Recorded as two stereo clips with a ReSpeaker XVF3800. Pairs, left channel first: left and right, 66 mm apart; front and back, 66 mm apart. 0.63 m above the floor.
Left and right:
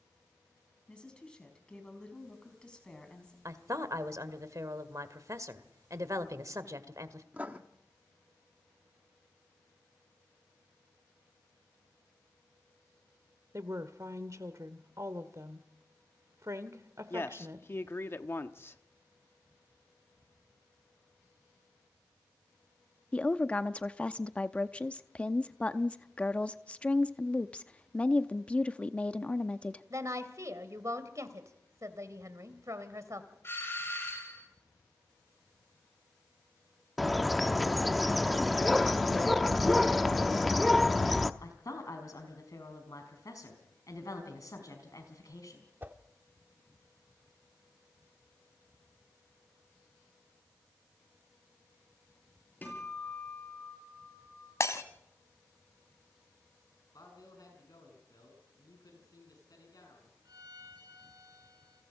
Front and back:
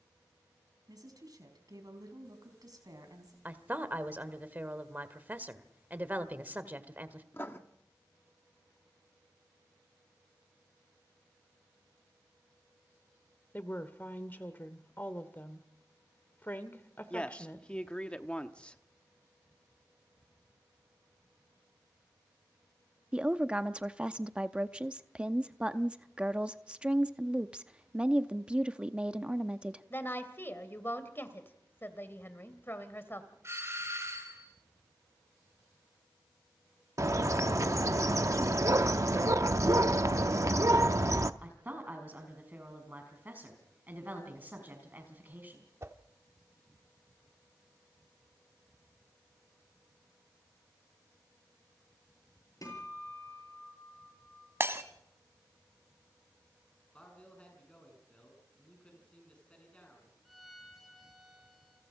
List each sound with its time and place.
0.9 s a woman speaking: 165° left, 5 m
3.5 s a woman speaking: 120° right, 1.8 m
7.3 s writing: 35° right, 1.4 m
13.5 s a woman speaking: 60° right, 1.7 m
17.1 s a man speaking: 65° left, 1.1 m
23.1 s a woman speaking: 130° left, 0.7 m
29.9 s a woman speaking: 55° right, 2.5 m
33.4 s a doorbell: 140° left, 5 m
37.0 s a bird: straight behind, 0.8 m
41.4 s a woman speaking: 115° left, 5 m
45.8 s a whoosh: 140° right, 1.2 m
52.6 s a guitar: 30° left, 7.5 m
54.6 s breaking glass: 130° left, 1.4 m
56.9 s a man speaking: 75° left, 7.5 m
60.2 s a violin: 90° right, 4 m